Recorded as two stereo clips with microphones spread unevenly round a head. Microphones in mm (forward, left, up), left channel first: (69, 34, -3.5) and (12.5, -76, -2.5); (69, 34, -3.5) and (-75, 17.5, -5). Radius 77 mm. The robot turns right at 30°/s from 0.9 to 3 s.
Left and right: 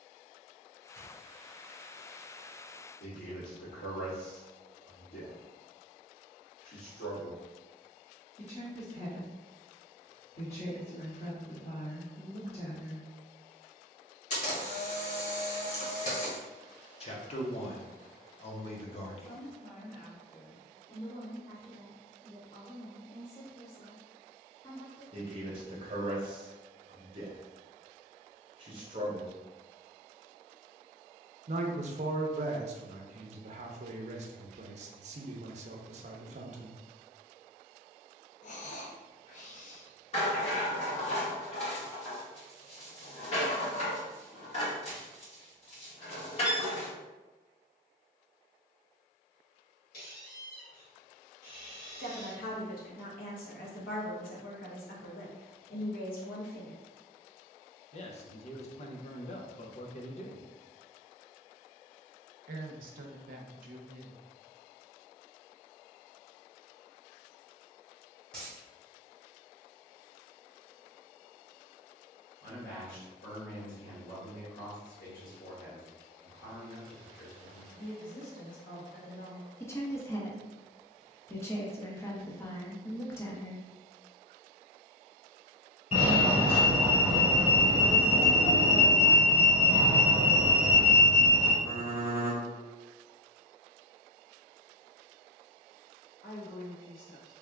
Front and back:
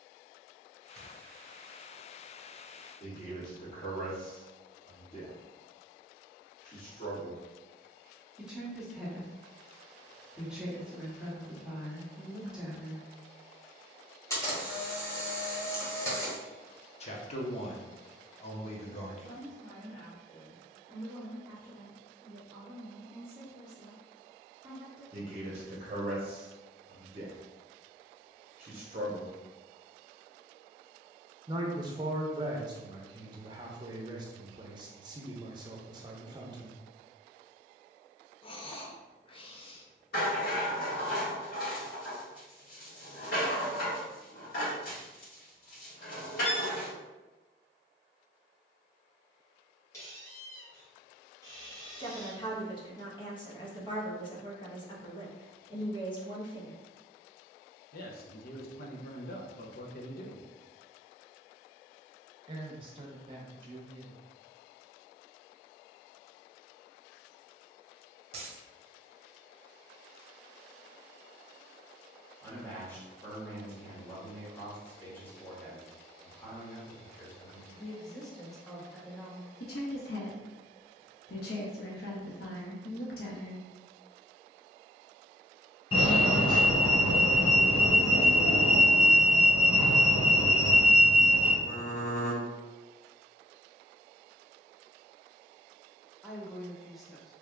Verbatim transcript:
They gave it the caress of death. She struggled. He turned his head. They chairs were in front of the fire. He looked at her. Chapter one. Only the Guardian. Not an actor. In the moment after that, you have all alone and said to yourself, I have to... They gave us the caress of death. She struggled. Night was far advanced when I came to the halfway resting place and seated myself beside the fountain. Gentleman Howdyfoot could not answer, as the barber was at work on his upper lip, and he raised one finger. Yes, he was plenty burned up, but what did he do? Aaron stood back to Julian. Unabashed, Ferdinand's hand rubbed me across his spacious forehead, empowering us with pictures of the existence of an anomaly. He turned his head. Their chairs were in front of the fire and looked at her. I am going a few steps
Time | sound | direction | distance
1.0 | snoring | 80° left | 1.0 m
3.0 | a man speaking | 70° left | 2.0 m
8.4 | a woman speaking | 105° left | 1.1 m
14.3 | a camera shutter | 75° left | 1.5 m
17.0 | a man speaking | 45° left | 0.8 m
19.2 | a woman speaking | 75° left | 1.9 m
20.9 | a woman speaking | 130° left | 1.1 m
25.1 | a man speaking | 145° right | 0.7 m
31.5 | a man speaking | 115° right | 0.6 m
38.4 | breathing | 60° left | 0.6 m
40.1 | a rattle | 25° left | 1.9 m
46.4 | a violin | 45° right | 1.0 m
49.9 | a squeak | 75° left | 1.5 m
52.0 | a woman speaking | 65° left | 1.1 m
57.9 | a man speaking | 30° left | 0.8 m
62.5 | a woman speaking | 110° right | 0.7 m
68.3 | a dropped coin | 150° left | 0.9 m
72.4 | a man speaking | 85° left | 1.7 m
77.7 | a woman speaking | 95° left | 1.0 m
79.6 | a woman speaking | 5° right | 0.8 m
85.9 | a fire alarm | 55° left | 1.7 m
91.6 | typing on a keyboard | 25° left | 1.9 m
96.2 | a woman speaking | 100° left | 0.7 m